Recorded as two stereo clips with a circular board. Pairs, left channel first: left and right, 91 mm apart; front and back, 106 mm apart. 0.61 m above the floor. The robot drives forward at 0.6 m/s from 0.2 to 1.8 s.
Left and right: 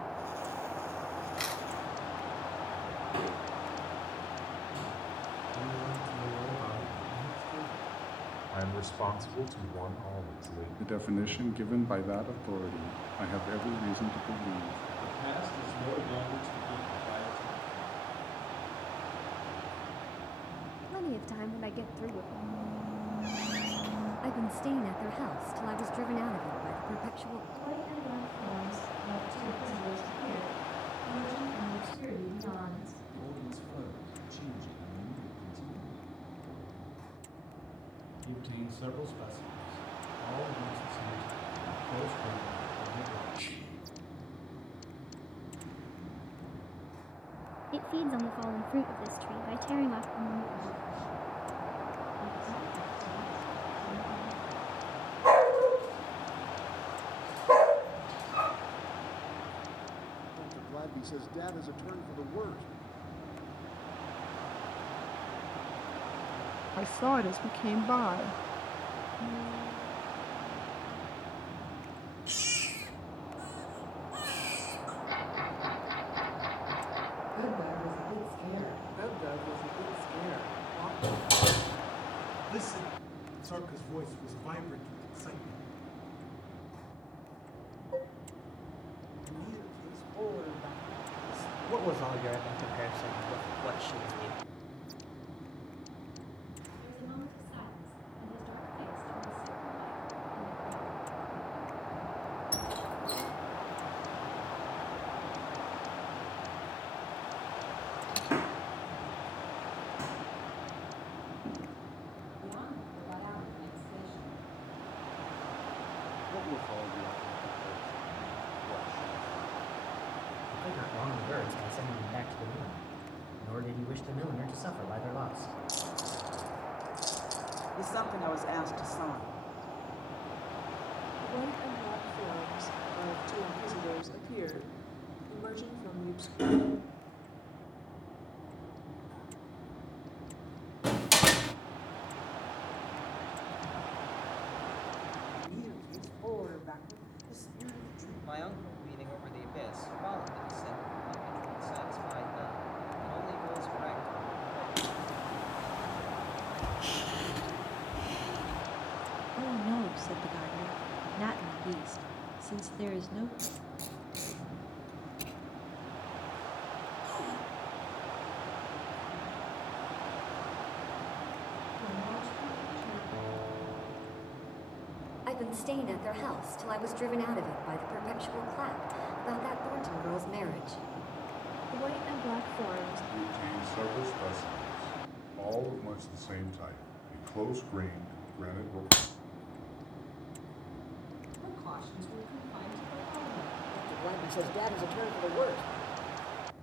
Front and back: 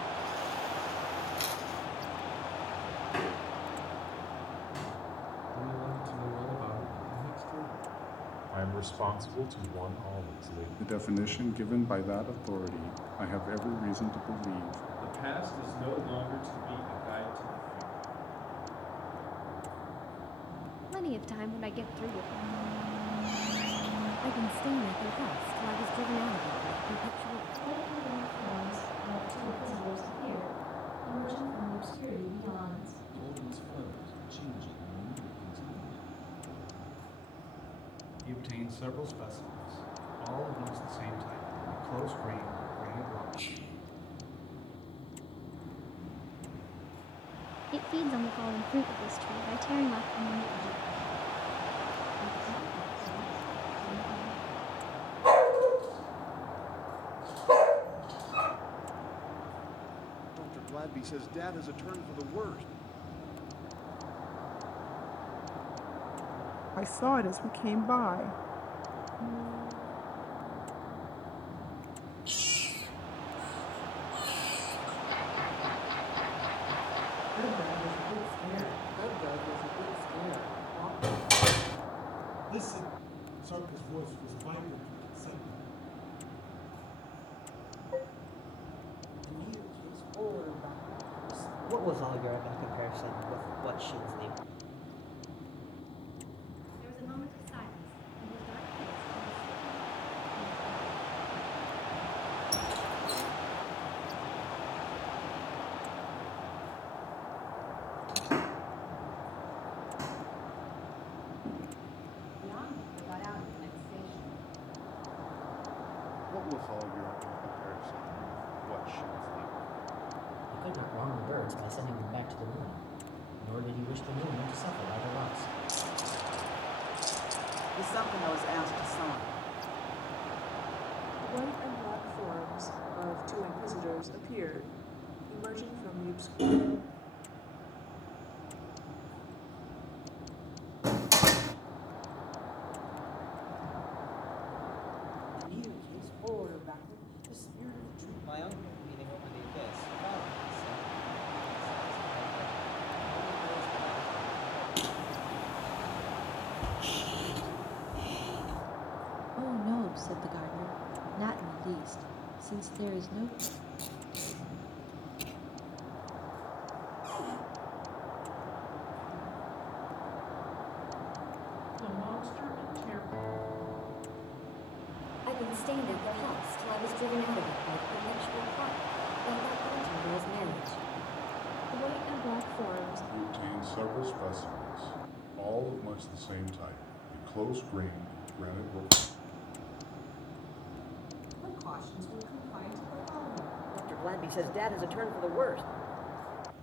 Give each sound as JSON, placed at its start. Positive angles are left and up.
{"t": 1.4, "sound": "a camera shutter", "azimuth_deg": 175, "distance_m": 3.0}
{"t": 3.1, "sound": "a man speaking", "azimuth_deg": -90, "distance_m": 4.0}
{"t": 5.5, "sound": "a man speaking", "azimuth_deg": 155, "distance_m": 4.5}
{"t": 8.5, "sound": "a man speaking", "azimuth_deg": 135, "distance_m": 3.0}
{"t": 10.8, "sound": "a man speaking", "azimuth_deg": -40, "distance_m": 1.1}
{"t": 15.0, "sound": "a man speaking", "azimuth_deg": -105, "distance_m": 8.0}
{"t": 20.9, "sound": "a woman speaking", "azimuth_deg": 105, "distance_m": 0.9}
{"t": 22.3, "sound": "a squeak", "azimuth_deg": -155, "distance_m": 8.0}
{"t": 24.2, "sound": "a woman speaking", "azimuth_deg": -5, "distance_m": 0.6}
{"t": 27.5, "sound": "a woman speaking", "azimuth_deg": -145, "distance_m": 6.5}
{"t": 33.1, "sound": "a man speaking", "azimuth_deg": -145, "distance_m": 4.5}
{"t": 38.2, "sound": "a man speaking", "azimuth_deg": -85, "distance_m": 4.5}
{"t": 43.3, "sound": "whispering", "azimuth_deg": -170, "distance_m": 8.0}
{"t": 47.7, "sound": "a woman speaking", "azimuth_deg": -110, "distance_m": 0.5}
{"t": 50.1, "sound": "a woman speaking", "azimuth_deg": -120, "distance_m": 7.0}
{"t": 55.2, "sound": "a dog barking", "azimuth_deg": -140, "distance_m": 5.0}
{"t": 60.4, "sound": "a man speaking", "azimuth_deg": 85, "distance_m": 0.9}
{"t": 66.8, "sound": "a woman speaking", "azimuth_deg": 35, "distance_m": 0.6}
{"t": 69.2, "sound": "a guitar", "azimuth_deg": 180, "distance_m": 6.5}
{"t": 72.3, "sound": "a baby crying", "azimuth_deg": -150, "distance_m": 2.5}
{"t": 75.1, "sound": "ticking", "azimuth_deg": -135, "distance_m": 6.5}
{"t": 77.3, "sound": "a woman speaking", "azimuth_deg": -115, "distance_m": 9.0}
{"t": 79.0, "sound": "a woman speaking", "azimuth_deg": -150, "distance_m": 2.5}
{"t": 81.0, "sound": "a door slam", "azimuth_deg": 85, "distance_m": 2.5}
{"t": 82.5, "sound": "a man speaking", "azimuth_deg": 180, "distance_m": 7.0}
{"t": 87.9, "sound": "dishes clattering", "azimuth_deg": -120, "distance_m": 2.5}
{"t": 89.2, "sound": "a man speaking", "azimuth_deg": -140, "distance_m": 3.0}
{"t": 91.7, "sound": "a man speaking", "azimuth_deg": 180, "distance_m": 2.0}
{"t": 96.8, "sound": "a woman speaking", "azimuth_deg": -80, "distance_m": 7.5}
{"t": 102.5, "sound": "a squeak", "azimuth_deg": 165, "distance_m": 1.9}
{"t": 108.3, "sound": "a man speaking", "azimuth_deg": -135, "distance_m": 0.8}
{"t": 112.4, "sound": "a woman speaking", "azimuth_deg": -100, "distance_m": 4.0}
{"t": 116.3, "sound": "a man speaking", "azimuth_deg": 95, "distance_m": 1.3}
{"t": 120.5, "sound": "a man speaking", "azimuth_deg": -160, "distance_m": 4.0}
{"t": 125.7, "sound": "chewing", "azimuth_deg": 135, "distance_m": 2.0}
{"t": 127.8, "sound": "a woman speaking", "azimuth_deg": 55, "distance_m": 1.7}
{"t": 131.2, "sound": "a woman speaking", "azimuth_deg": 125, "distance_m": 2.0}
{"t": 136.4, "sound": "hammering", "azimuth_deg": 170, "distance_m": 6.5}
{"t": 140.8, "sound": "a door slam", "azimuth_deg": -175, "distance_m": 0.8}
{"t": 145.4, "sound": "a man speaking", "azimuth_deg": 145, "distance_m": 3.0}
{"t": 148.2, "sound": "a man speaking", "azimuth_deg": 5, "distance_m": 2.5}
{"t": 154.8, "sound": "writing", "azimuth_deg": -175, "distance_m": 6.0}
{"t": 159.4, "sound": "a woman speaking", "azimuth_deg": -170, "distance_m": 1.0}
{"t": 163.4, "sound": "tape being pulled", "azimuth_deg": -40, "distance_m": 3.0}
{"t": 167.0, "sound": "a cupboard door", "azimuth_deg": -75, "distance_m": 10.0}
{"t": 171.8, "sound": "a woman speaking", "azimuth_deg": -100, "distance_m": 8.5}
{"t": 173.1, "sound": "a guitar", "azimuth_deg": -85, "distance_m": 0.8}
{"t": 175.3, "sound": "a woman speaking", "azimuth_deg": -5, "distance_m": 2.5}
{"t": 181.7, "sound": "a woman speaking", "azimuth_deg": -20, "distance_m": 1.8}
{"t": 183.1, "sound": "a man speaking", "azimuth_deg": -145, "distance_m": 3.0}
{"t": 188.9, "sound": "a clap", "azimuth_deg": 160, "distance_m": 1.1}
{"t": 191.4, "sound": "a woman speaking", "azimuth_deg": -115, "distance_m": 7.5}
{"t": 193.8, "sound": "a man speaking", "azimuth_deg": 105, "distance_m": 1.8}